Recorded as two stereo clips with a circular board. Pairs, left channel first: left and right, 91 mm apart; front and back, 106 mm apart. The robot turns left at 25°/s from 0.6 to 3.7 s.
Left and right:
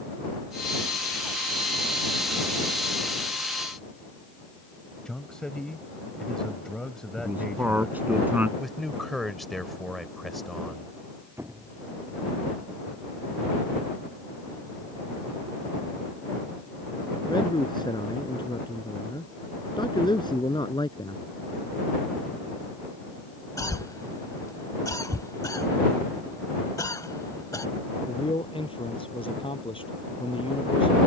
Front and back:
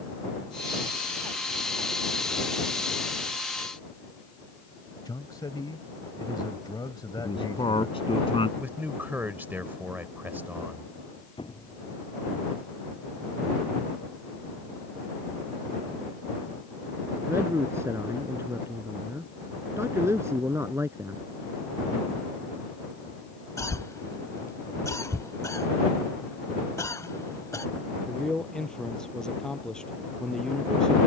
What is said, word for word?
Junk, said he. It is of drugs of that nature. Heart still trying. With new courage, therefore, I pressed on. Red Ruth, said I, interrupting the letter. Doctor Livesey will not like that. The real inference was accomplished when the universal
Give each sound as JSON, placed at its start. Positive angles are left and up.
{"t": 5.0, "sound": "a man speaking", "azimuth_deg": 10}
{"t": 7.2, "sound": "a man speaking", "azimuth_deg": -20}
{"t": 8.6, "sound": "a man speaking", "azimuth_deg": 175}
{"t": 11.4, "sound": "a squeak", "azimuth_deg": -30}
{"t": 17.3, "sound": "a man speaking", "azimuth_deg": 120}
{"t": 23.6, "sound": "a cough", "azimuth_deg": 50}
{"t": 28.1, "sound": "a man speaking", "azimuth_deg": 85}